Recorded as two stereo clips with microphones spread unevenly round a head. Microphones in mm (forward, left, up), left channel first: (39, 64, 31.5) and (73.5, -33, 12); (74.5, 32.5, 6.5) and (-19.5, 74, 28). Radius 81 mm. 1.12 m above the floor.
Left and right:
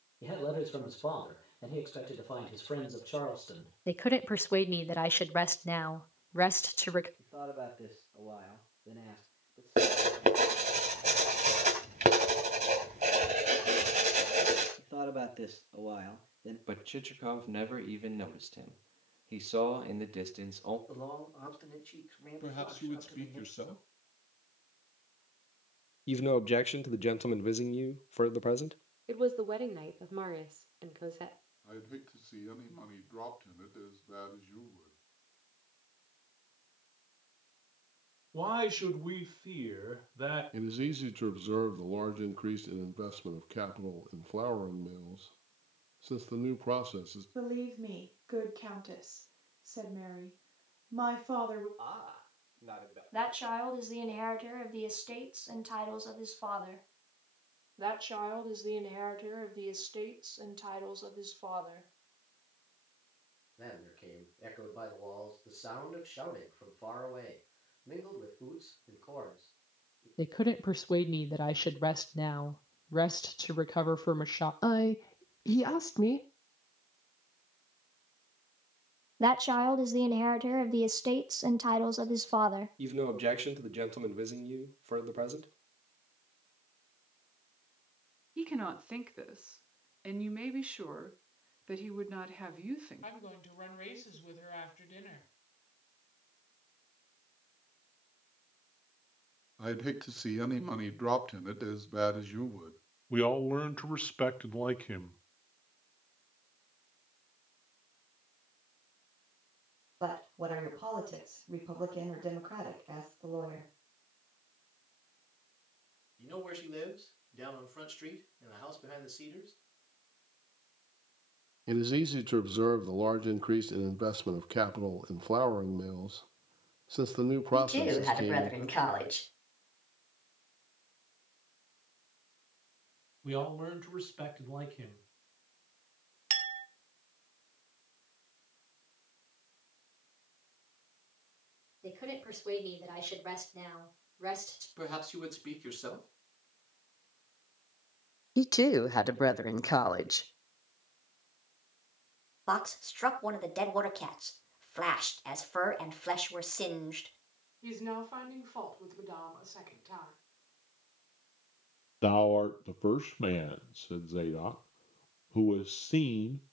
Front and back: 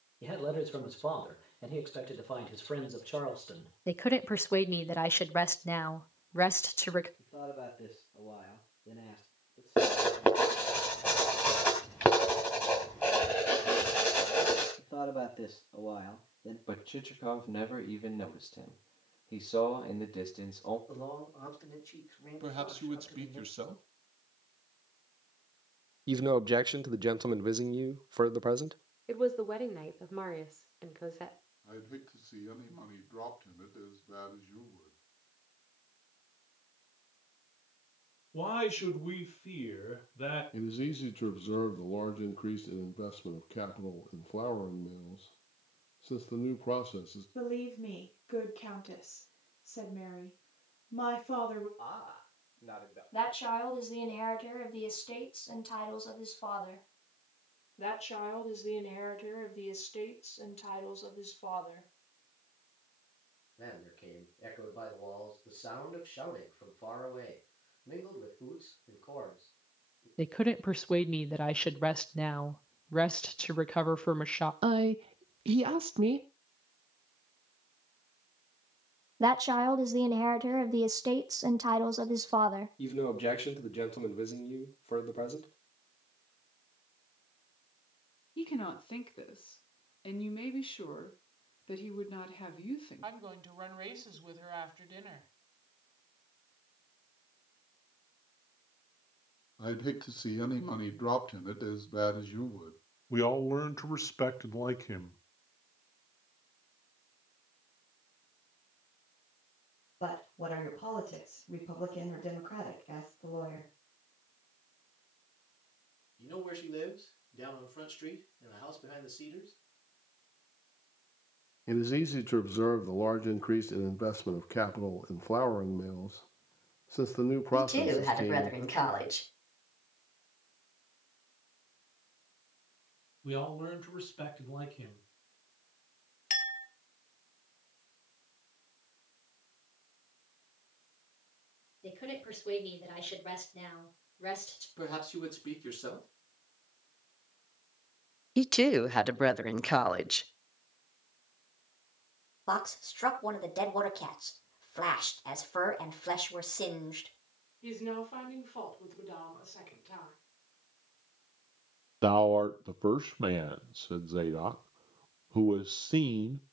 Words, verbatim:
He had letters from his father, and he expected to find his friends of Charleston. They couldn't persuade me that I should rest now. Rest to rec- He thought about this a while, then asked, He thought about this a while, then... But Chichikov never even noticed him. He saw in the distance all the long, obstinate cheeks. Perhaps you would speak yourself? You've no objection to the gentleman visiting you for the present? It was the wedding night of Marius and Cosette. I'd hate to see any money dropped in it as bad as you would. Why should we fear that... It is easy to observe the large increase in investment of capital in flouring mills, since the new process is... Believe me, good Countess, said Mary, my father... Ah, nodded Belle. That child is the inheritor of the estates and titles of his father. That child is the inheritor of the estates and titles of his father. Then there came, echoed by the walls, the sound of shouting from far away, mingled with hoots and chords. They couldn't persuade me that I should rest now, rest to recover from a shock. I... he asked me. That child is the inheritor of the estates and titles of his father. You've no objection to the gentleman visiting you for the present? He cannot think this, and you may be sure that he would not have you think. I'm going to run races with her after dinner. I'd hate to see any money dropped in it as bad as you would. We all learn to respect and like him. But what are your politics, Republican or Democratic? Asked the lawyer. You know where she lives? Down on Front Street, in a house behind the cedars? It is easy to observe the large increase in investment of capital in flouring mills, since the new process... He too had a brother in college. We all learn to respect and like him. They couldn't persuade me that I should rest now. Rest... Perhaps you would speak yourself? He too had a brother in college. Fox struck one of the Deadwater cats, flashed as fur and flesh were singed. He is now finding fault with Madame a second time. Thou art the first man, said Zadok, who has seen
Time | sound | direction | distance
0.2 | a man speaking | 50° left | 3.5 m
3.9 | a woman speaking | 40° left | 1.0 m
7.2 | a man speaking | 5° right | 4 m
9.8 | writing | 105° right | 2 m
14.8 | a man speaking | 80° right | 2.0 m
16.7 | a man speaking | 75° right | 2 m
20.9 | a man speaking | 30° left | 7 m
22.4 | a man speaking | 130° left | 2.0 m
26.1 | a man speaking | 105° left | 0.7 m
29.1 | a woman speaking | 110° right | 1.6 m
31.6 | a man speaking | 30° left | 5.5 m
38.3 | a man speaking | 20° right | 3.5 m
40.5 | a man speaking | 60° right | 1.1 m
47.4 | a woman speaking | 20° right | 5 m
51.8 | a man speaking | 45° right | 3.5 m
53.1 | a woman speaking | 10° left | 6 m
57.8 | a woman speaking | 25° right | 4.5 m
63.6 | a man speaking | 20° left | 7 m
70.2 | a woman speaking | 55° left | 0.5 m
74.6 | a woman speaking | 165° left | 0.6 m
79.2 | a woman speaking | 135° right | 0.6 m
82.8 | a man speaking | 70° right | 2.5 m
88.4 | a woman speaking | 10° left | 2.5 m
93.0 | a woman speaking | 110° left | 3.5 m
99.6 | a man speaking | 15° left | 2 m
103.1 | a man speaking | 30° left | 1.4 m
110.0 | a woman speaking | 20° right | 4.5 m
116.2 | a man speaking | 20° left | 9 m
121.7 | a man speaking | 80° right | 0.8 m
127.5 | a woman speaking | 35° left | 6.5 m
133.2 | a man speaking | 10° left | 8 m
136.3 | a clink | 55° right | 0.8 m
141.8 | a woman speaking | 5° right | 10 m
144.8 | a man speaking | 20° left | 8.5 m
148.4 | a woman speaking | 55° left | 0.7 m
152.5 | a woman speaking | 25° left | 4 m
157.6 | a woman speaking | 10° right | 8.5 m
162.0 | a man speaking | 110° left | 0.5 m